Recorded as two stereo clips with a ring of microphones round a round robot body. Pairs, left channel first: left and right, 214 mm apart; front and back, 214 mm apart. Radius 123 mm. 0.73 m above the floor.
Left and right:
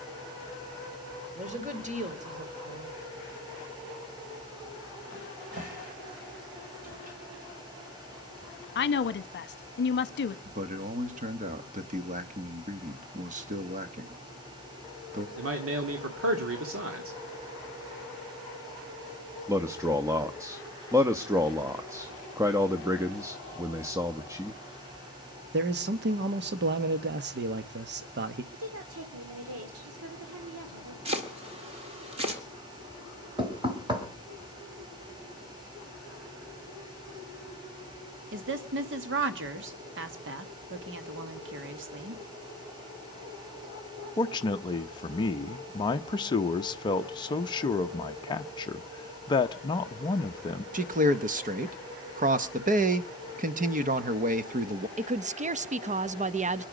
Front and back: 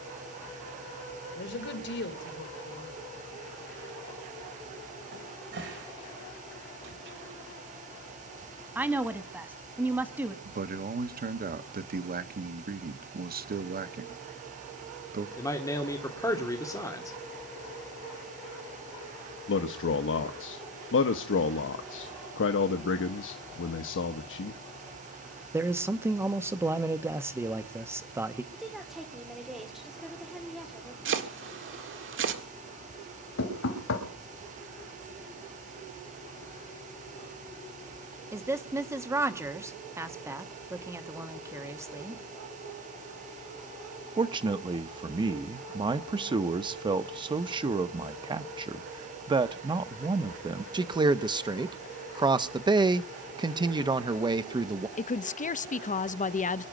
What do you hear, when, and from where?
1.3 s a woman speaking: 35° right, 2.5 m
5.1 s a cupboard door: 145° right, 3 m
8.8 s a woman speaking: 100° left, 1.0 m
10.4 s a man speaking: 140° right, 1.1 m
15.4 s a man speaking: 75° right, 1.6 m
19.5 s a man speaking: 15° right, 0.8 m
25.5 s a man speaking: 105° right, 0.9 m
28.5 s a woman speaking: 90° right, 2.0 m
31.1 s chopping: 155° right, 1.8 m
33.4 s knocking: 20° right, 2.5 m
38.3 s a woman speaking: 105° right, 1.3 m
44.2 s a man speaking: 140° left, 0.6 m
50.7 s a man speaking: 120° right, 0.9 m
55.0 s a woman speaking: 45° right, 0.6 m